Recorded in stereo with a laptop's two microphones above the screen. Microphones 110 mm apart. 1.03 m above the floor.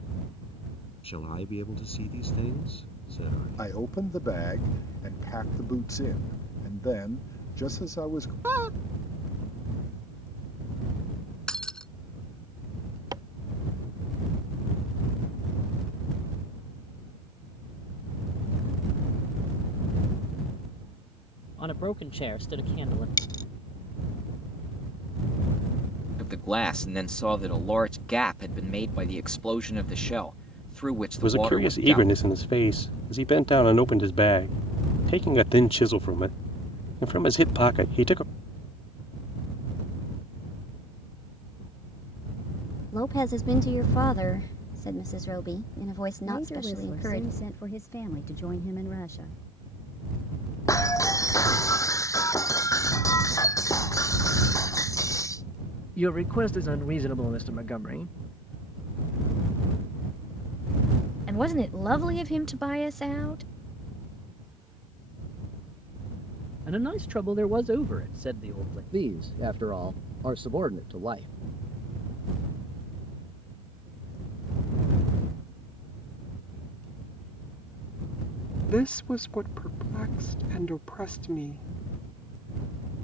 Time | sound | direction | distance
1.0 | a man speaking | 60° left (ahead or behind) | ?
3.6 | a man speaking | 30° left (ahead or behind) | ?
8.4 | a squeak | 20° right (ahead or behind) | ?
11.5 | breaking glass | 5° left (ahead or behind) | ?
13.1 | chopping | 35° right (ahead or behind) | ?
21.6 | a man speaking | 60° left (ahead or behind) | ?
23.2 | a dropped coin | 35° left (ahead or behind) | ?
26.2 | a man speaking | 5° left (ahead or behind) | ?
31.2 | a man speaking | 60° left (ahead or behind) | ?
42.9 | a woman speaking | 35° left (ahead or behind) | ?
46.2 | a woman speaking | 25° left (ahead or behind) | ?
50.7 | breaking glass | 30° left (ahead or behind) | ?
56.0 | a man speaking | 15° left (ahead or behind) | ?
61.3 | a woman speaking | 5° left (ahead or behind) | ?
66.7 | a man speaking | 15° right (ahead or behind) | ?
68.9 | a man speaking | 50° right (ahead or behind) | ?
78.7 | a woman speaking | 15° left (ahead or behind) | ?